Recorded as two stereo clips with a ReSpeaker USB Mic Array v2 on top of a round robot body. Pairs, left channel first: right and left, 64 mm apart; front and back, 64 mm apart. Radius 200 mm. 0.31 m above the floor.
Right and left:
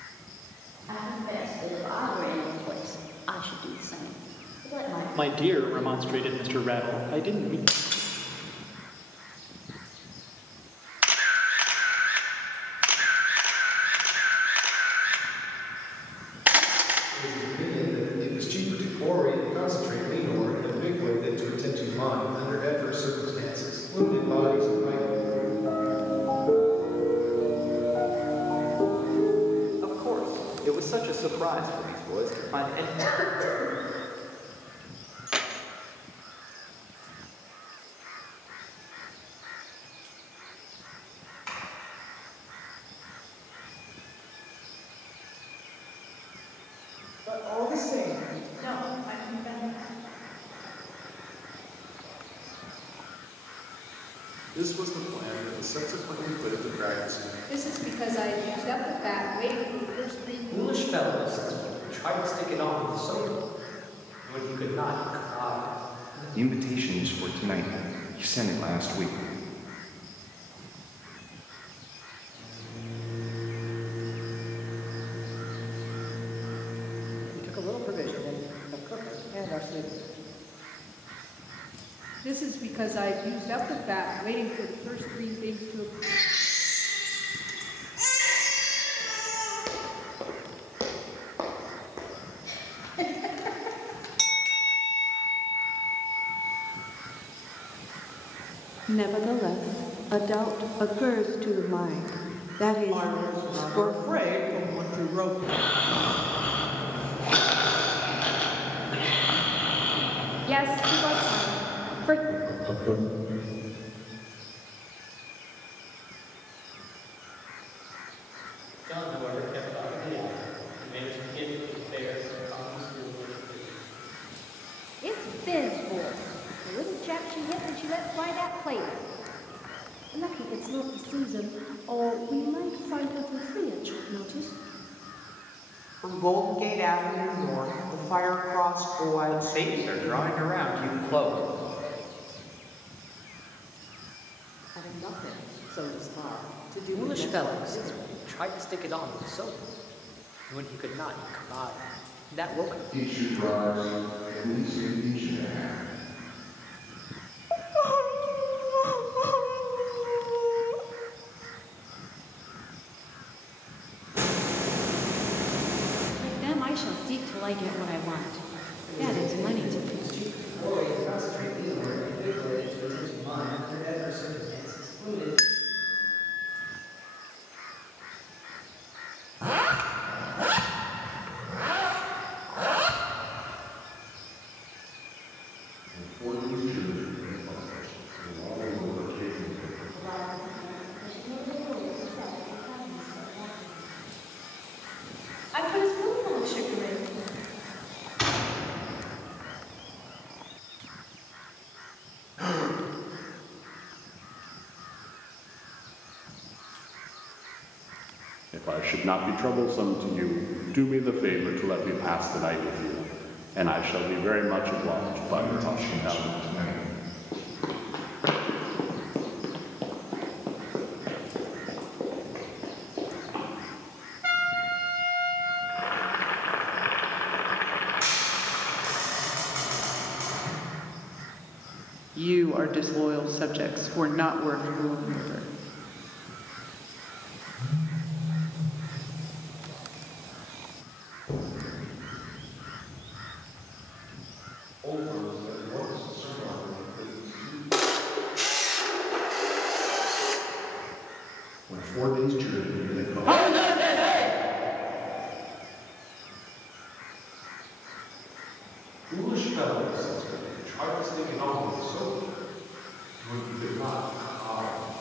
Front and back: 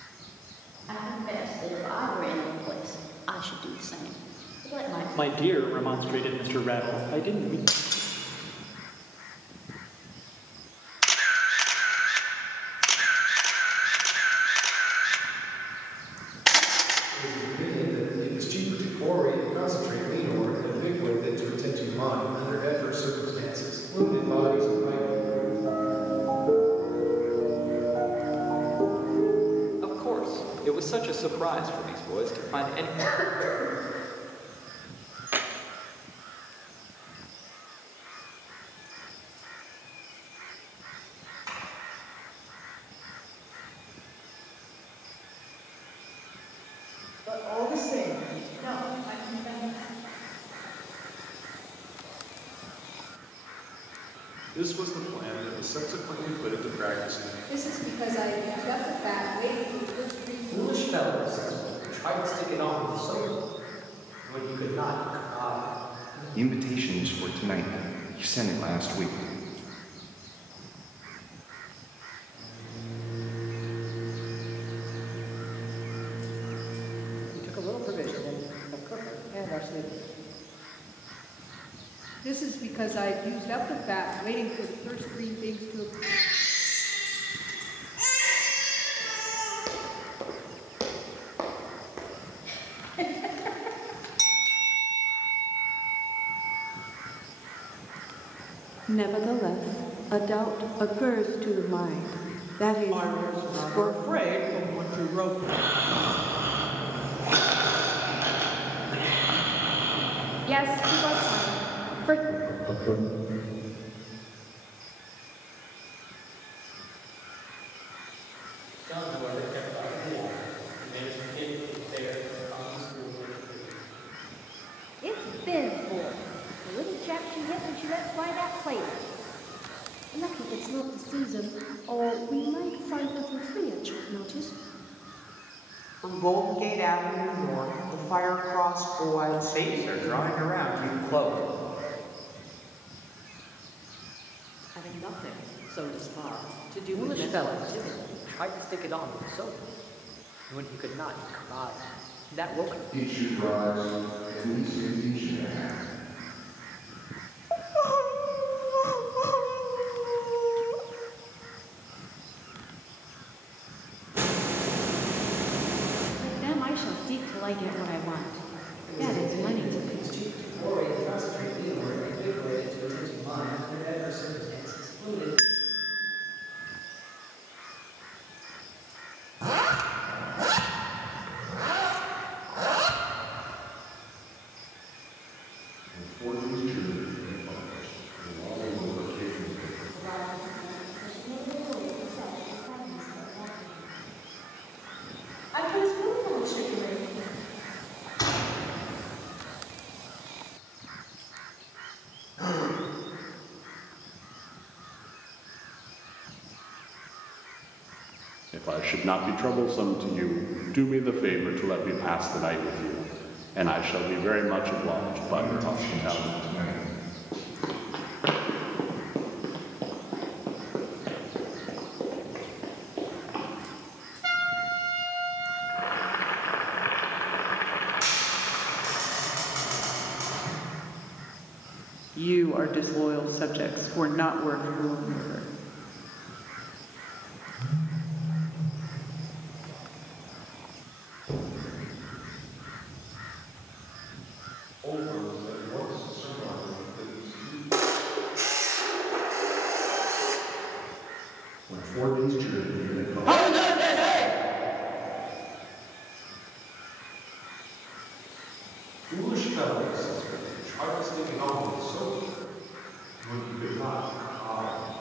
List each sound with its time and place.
0.9 s a woman speaking: 115° left, 2.5 m; by 5.0 s 75° right, 2 m
5.2 s a man speaking: 30° left, 1.2 m
7.7 s breaking glass: 20° right, 1.0 m
11.0 s a camera shutter: 85° left, 1.0 m
17.1 s a man speaking: 155° right, 3.5 m
24.0 s a piano: 150° right, 0.9 m
29.8 s a man speaking: 75° left, 1.3 m
33.0 s a cough: 65° right, 2.5 m
35.3 s keys jangling: 155° left, 0.8 m
41.5 s tapping: 170° right, 3.5 m
47.3 s a woman speaking: 125° left, 2.5 m
48.6 s a woman speaking: 140° right, 2.5 m
54.5 s a man speaking: 120° left, 1.7 m
57.5 s a woman speaking: straight behind, 2 m
60.5 s a man speaking: 170° right, 3.5 m
66.3 s a man speaking: 130° left, 1.2 m
72.3 s a microwave: 145° left, 3.5 m
77.3 s a man speaking: 45° right, 1.3 m
82.2 s a woman speaking: 50° left, 1.0 m
86.0 s a baby crying: 65° right, 2.5 m
89.7 s footsteps: 175° right, 0.7 m; by 92.2 s 130° left, 2.5 m
92.5 s a giggle: 60° right, 1.2 m
94.2 s a bell: 175° right, 1.8 m
98.9 s a woman speaking: 40° right, 0.9 m
102.9 s a woman speaking: 130° left, 1.6 m
105.4 s snoring: 150° right, 1.4 m
110.5 s a woman speaking: 135° left, 1.3 m
112.3 s laughter: 15° right, 1.8 m
118.9 s a man speaking: 160° left, 3 m
125.0 s a woman speaking: 145° right, 1.0 m
130.1 s a woman speaking: 75° left, 1.0 m
136.0 s a woman speaking: 45° right, 1.4 m
139.3 s a man speaking: 35° right, 1.8 m
144.8 s a man speaking: 80° right, 1.3 m
146.9 s a man speaking: 170° left, 1.0 m
152.9 s a man speaking: 170° left, 3.5 m
157.5 s crying: 40° right, 0.5 m
164.1 s a hiss: 135° left, 1.1 m
166.2 s a woman speaking: 15° right, 1.0 m
168.9 s a man speaking: 150° left, 4 m
175.4 s a bell: 120° right, 0.6 m
179.4 s a zipper: 150° left, 0.7 m
185.9 s a man speaking: 135° left, 2 m
189.9 s a woman speaking: 155° left, 3.5 m
195.5 s a woman speaking: 20° right, 2.5 m
198.2 s a gunshot: 5° right, 1.2 m
202.4 s a gasp: 5° right, 0.8 m
208.5 s a man speaking: 120° left, 0.9 m
215.3 s a man speaking: 175° right, 4 m
217.3 s running footsteps: 95° right, 1.3 m; by 223.5 s 135° left, 2.5 m
224.2 s a trumpet: 145° left, 1.7 m
225.7 s boiling: 45° right, 0.6 m
228.0 s frying: 145° left, 4.5 m
232.2 s a woman speaking: 35° left, 1.0 m
237.6 s a phone buzzing: 100° right, 3.5 m
241.3 s an explosion: 90° right, 0.7 m
244.8 s a man speaking: 130° left, 3 m
247.7 s a camera shutter: 175° left, 1.2 m
251.7 s a man speaking: straight behind, 3 m
253.3 s a shout: 105° left, 1.4 m
259.1 s a man speaking: 150° left, 4 m